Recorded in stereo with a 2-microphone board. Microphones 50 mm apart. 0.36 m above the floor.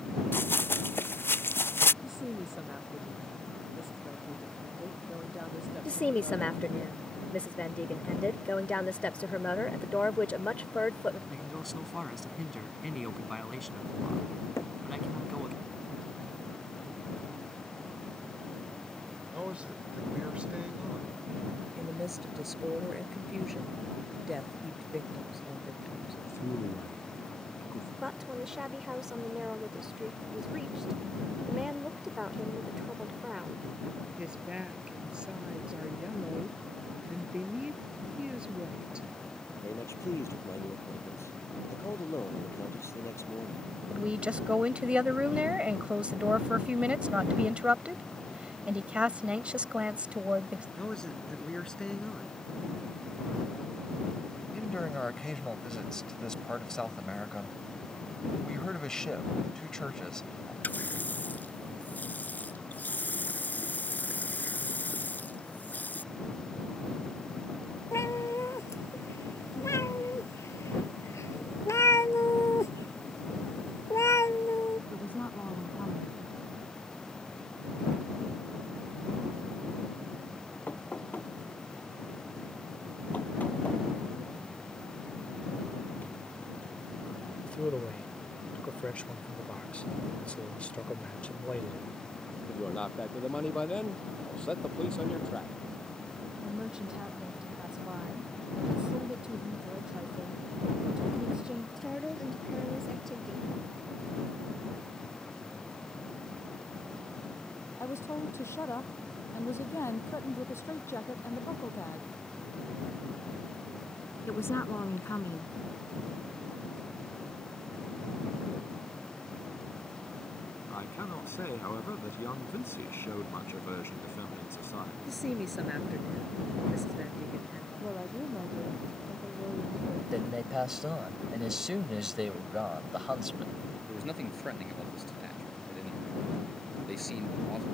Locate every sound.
0.3 s running footsteps: 50° left (ahead or behind)
2.0 s a woman speaking: 10° right (ahead or behind)
5.8 s a woman speaking: 30° left (ahead or behind)
11.3 s a man speaking: centre (ahead or behind)
14.6 s hammering: 90° left
19.3 s a man speaking: 25° right (ahead or behind)
21.8 s a woman speaking: 5° right (ahead or behind)
26.2 s a man speaking: 70° left (ahead or behind)
28.0 s a woman speaking: 10° right (ahead or behind)
34.2 s a woman speaking: 20° right (ahead or behind)
39.6 s a man speaking: 70° left (ahead or behind)
43.9 s a woman speaking: 25° right (ahead or behind)
50.8 s a man speaking: 15° left (ahead or behind)
54.5 s a man speaking: 15° left (ahead or behind)
60.6 s a running tap: 40° left (ahead or behind)
67.9 s a cat meowing: 85° left
74.9 s a woman speaking: 40° left (ahead or behind)
80.7 s knocking: 35° left (ahead or behind)
87.4 s a man speaking: 25° left (ahead or behind)
92.5 s a man speaking: 20° left (ahead or behind)
96.4 s a woman speaking: 15° right (ahead or behind)
101.8 s a woman speaking: 5° left (ahead or behind)
107.8 s a woman speaking: 65° left (ahead or behind)
114.3 s a woman speaking: 60° left (ahead or behind)
120.7 s a man speaking: 60° left (ahead or behind)
125.1 s a woman speaking: centre (ahead or behind)
127.8 s a woman speaking: 15° left (ahead or behind)
130.1 s a man speaking: 10° right (ahead or behind)
133.9 s a man speaking: 5° left (ahead or behind)